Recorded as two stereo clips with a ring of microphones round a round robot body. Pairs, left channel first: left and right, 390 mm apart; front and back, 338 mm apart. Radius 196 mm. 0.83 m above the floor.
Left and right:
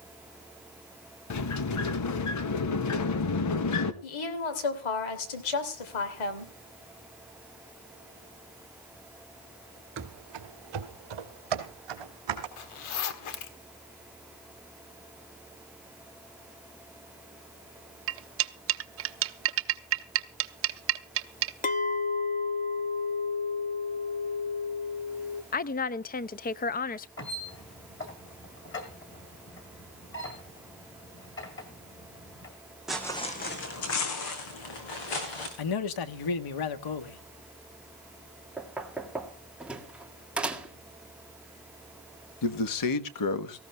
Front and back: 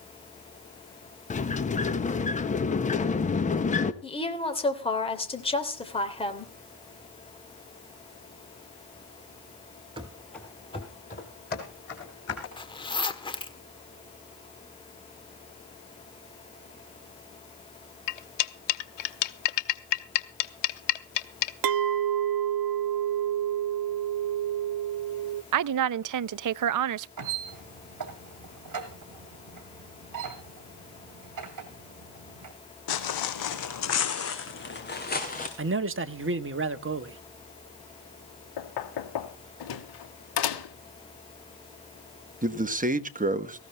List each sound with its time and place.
1.3 s a sliding door: 65° left, 1.1 m
4.0 s a woman speaking: 75° left, 2.5 m
10.0 s running footsteps: 115° right, 0.9 m; by 12.5 s 65° right, 3 m
12.6 s a zipper: 75° left, 1.5 m
18.1 s cutlery clinking: 30° right, 0.7 m
21.6 s a clink: 160° left, 0.8 m
25.5 s a woman speaking: 155° left, 0.5 m
27.2 s a squeak: 150° left, 2.5 m
32.9 s footsteps: straight ahead, 2 m; by 35.5 s 65° left, 4 m
35.6 s a man speaking: 125° left, 1.1 m
38.6 s knocking: 5° right, 1.7 m
42.4 s a man speaking: 115° left, 1.3 m